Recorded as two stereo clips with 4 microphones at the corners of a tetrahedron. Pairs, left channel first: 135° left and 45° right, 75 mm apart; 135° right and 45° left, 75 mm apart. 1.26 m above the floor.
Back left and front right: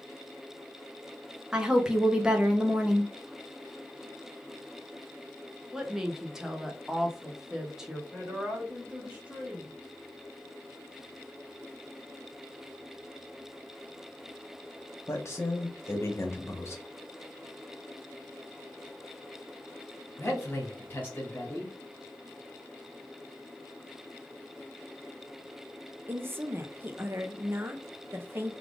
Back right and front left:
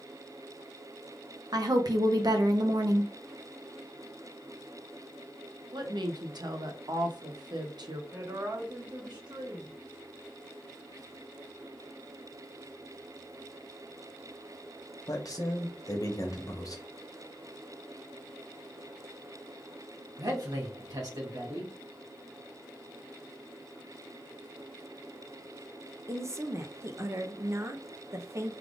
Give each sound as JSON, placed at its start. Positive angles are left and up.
{"t": 1.5, "sound": "a woman speaking", "azimuth_deg": 35, "distance_m": 0.8}
{"t": 5.7, "sound": "a woman speaking", "azimuth_deg": 40, "distance_m": 0.9}
{"t": 8.1, "sound": "a woman speaking", "azimuth_deg": 30, "distance_m": 1.9}
{"t": 15.1, "sound": "a man speaking", "azimuth_deg": -175, "distance_m": 1.0}
{"t": 20.2, "sound": "a man speaking", "azimuth_deg": 75, "distance_m": 1.8}
{"t": 26.1, "sound": "a woman speaking", "azimuth_deg": 5, "distance_m": 0.6}